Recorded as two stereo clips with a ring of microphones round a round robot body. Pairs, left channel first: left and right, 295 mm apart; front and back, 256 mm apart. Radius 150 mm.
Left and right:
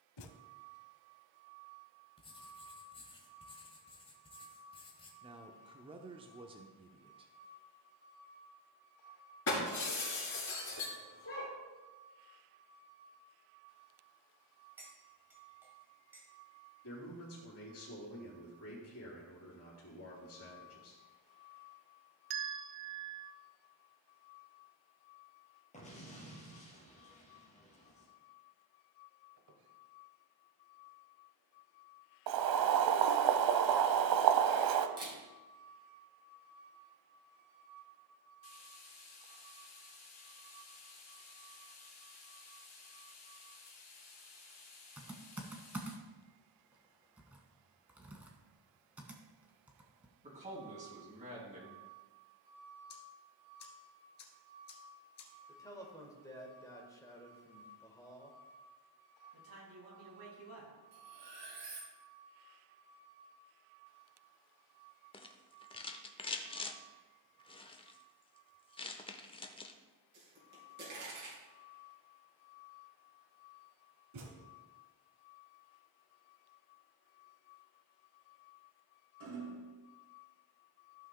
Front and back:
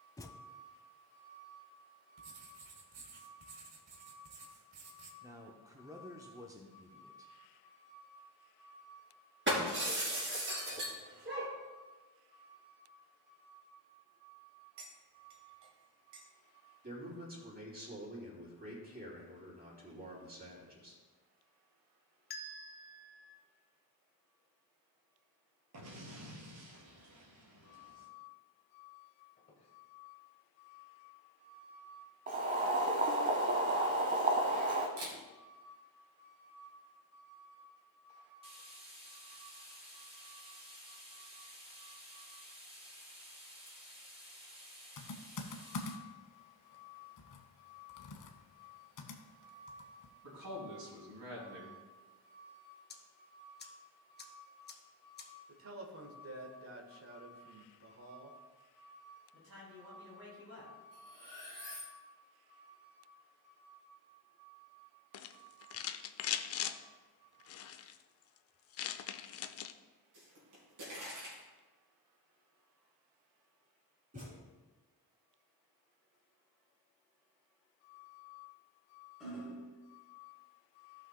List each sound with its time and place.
0.2 s a thud: 80° left, 0.9 m
2.2 s writing: 165° left, 1.2 m
5.2 s a man speaking: 125° right, 0.7 m
9.5 s breaking glass: 135° left, 3.5 m
14.8 s cutlery clinking: 175° right, 1.7 m
16.8 s a man speaking: 130° left, 4 m
22.3 s a bell: 50° right, 0.6 m
25.7 s an explosion: 155° left, 2 m
29.4 s a squeak: 65° right, 1.5 m
32.3 s boiling: 115° right, 0.7 m
35.0 s a camera shutter: 165° right, 3 m
38.4 s frying: 115° left, 2.5 m
45.0 s typing on a keyboard: 5° right, 1.2 m
50.2 s a man speaking: 155° right, 3.5 m
52.9 s ticking: 50° left, 1.7 m
55.5 s a man speaking: 165° left, 1.4 m
59.3 s a man speaking: 130° right, 4 m
60.9 s cutlery clinking: 105° right, 4 m
65.1 s a rattle: 20° left, 0.6 m
70.1 s a pop: 145° right, 3.5 m
74.1 s a thud: 115° right, 2.5 m
79.2 s hammering: 90° right, 2 m